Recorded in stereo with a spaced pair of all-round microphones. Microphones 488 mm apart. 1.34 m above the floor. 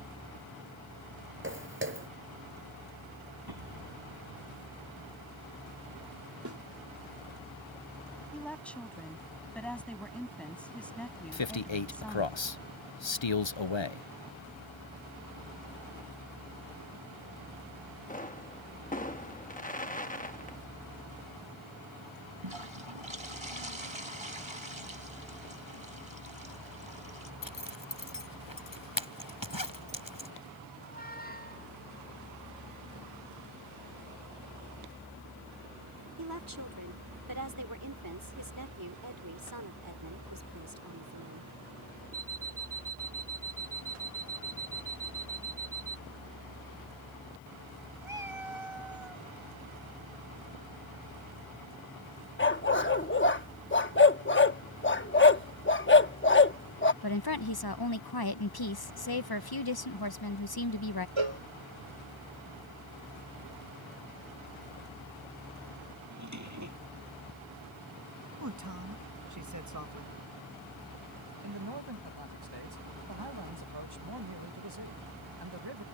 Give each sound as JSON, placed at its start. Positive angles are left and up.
{"t": 1.4, "sound": "footsteps", "side_deg": -25}
{"t": 3.5, "sound": "an explosion", "side_deg": -50}
{"t": 6.5, "sound": "a snare drum", "side_deg": -35}
{"t": 8.3, "sound": "a woman speaking", "side_deg": 0}
{"t": 11.3, "sound": "a man speaking", "side_deg": 65}
{"t": 18.1, "sound": "a pop", "side_deg": 15}
{"t": 22.4, "sound": "a toilet flushing", "side_deg": -70}
{"t": 27.4, "sound": "a zipper", "side_deg": 45}
{"t": 30.8, "sound": "a squeak", "side_deg": 20}
{"t": 36.2, "sound": "a woman speaking", "side_deg": -40}
{"t": 42.1, "sound": "an alarm clock", "side_deg": -75}
{"t": 48.0, "sound": "a cat meowing", "side_deg": -80}
{"t": 52.4, "sound": "a dog barking", "side_deg": 25}
{"t": 57.0, "sound": "a woman speaking", "side_deg": 50}
{"t": 61.2, "sound": "a cowbell", "side_deg": -65}
{"t": 66.1, "sound": "a drawer", "side_deg": -35}
{"t": 68.4, "sound": "a man speaking", "side_deg": -35}
{"t": 71.4, "sound": "a man speaking", "side_deg": -50}